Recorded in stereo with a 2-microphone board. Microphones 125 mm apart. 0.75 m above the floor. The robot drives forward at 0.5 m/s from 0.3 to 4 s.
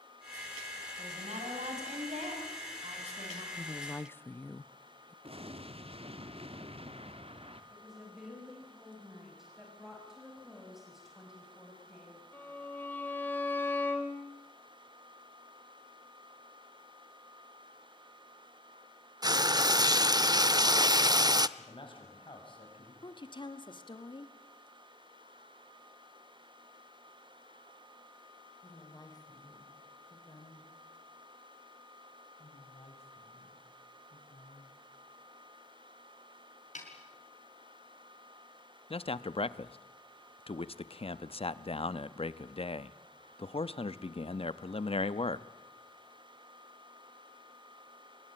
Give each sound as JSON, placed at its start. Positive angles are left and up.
{"t": 1.0, "sound": "a woman speaking", "side_deg": -70, "distance_m": 7.0}
{"t": 3.6, "sound": "a woman speaking", "side_deg": 15, "distance_m": 0.6}
{"t": 5.2, "sound": "an explosion", "side_deg": -50, "distance_m": 1.4}
{"t": 7.7, "sound": "a woman speaking", "side_deg": -5, "distance_m": 5.5}
{"t": 12.3, "sound": "a violin", "side_deg": 15, "distance_m": 2.5}
{"t": 19.2, "sound": "frying", "side_deg": -35, "distance_m": 0.6}
{"t": 21.6, "sound": "a man speaking", "side_deg": 45, "distance_m": 6.0}
{"t": 23.0, "sound": "a woman speaking", "side_deg": 40, "distance_m": 1.7}
{"t": 28.6, "sound": "a woman speaking", "side_deg": 35, "distance_m": 4.5}
{"t": 32.4, "sound": "a woman speaking", "side_deg": 55, "distance_m": 4.5}
{"t": 36.8, "sound": "a snare drum", "side_deg": 80, "distance_m": 5.5}
{"t": 38.9, "sound": "a man speaking", "side_deg": 50, "distance_m": 0.8}